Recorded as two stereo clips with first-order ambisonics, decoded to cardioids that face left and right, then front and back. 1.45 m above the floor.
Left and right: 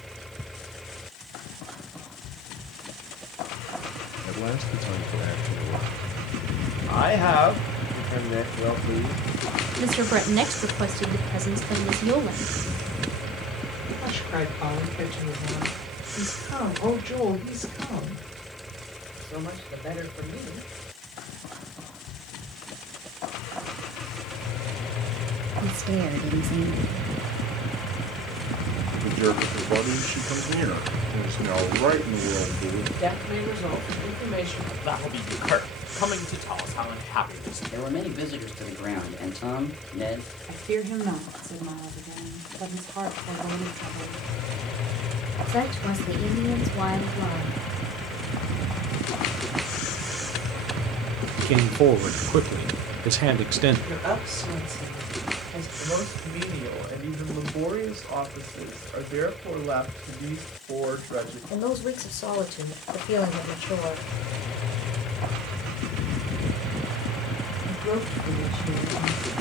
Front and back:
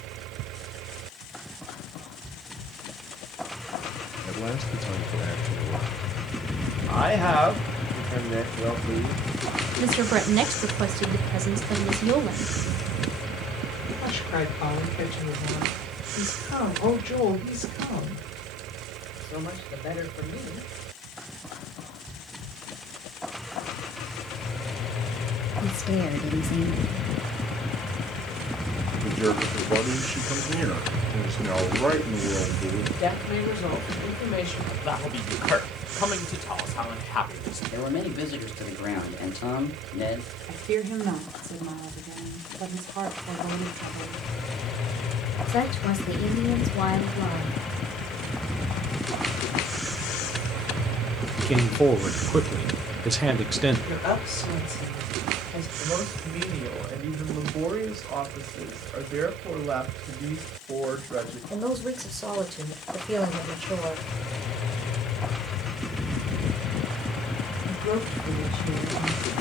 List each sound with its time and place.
4.2 s a man speaking: 70° left, 0.7 m
6.9 s a man speaking: 80° left, 1.6 m
9.8 s a woman speaking: 135° right, 1.2 m
14.0 s a woman speaking: 15° left, 4 m
19.2 s a man speaking: straight ahead, 3.5 m
25.6 s a woman speaking: 60° right, 1.3 m
28.9 s a man speaking: 95° right, 1.6 m
33.0 s a woman speaking: 10° right, 4 m
34.8 s a man speaking: 60° left, 1.2 m
37.7 s a man speaking: 25° left, 2.5 m
40.5 s a woman speaking: 145° right, 1.8 m
45.5 s a woman speaking: 35° left, 2 m
51.4 s a man speaking: 100° right, 0.8 m
53.9 s a woman speaking: 30° right, 3 m
55.8 s a woman speaking: 120° right, 2 m
61.5 s a woman speaking: 100° left, 1.5 m
67.7 s a woman speaking: 5° left, 3 m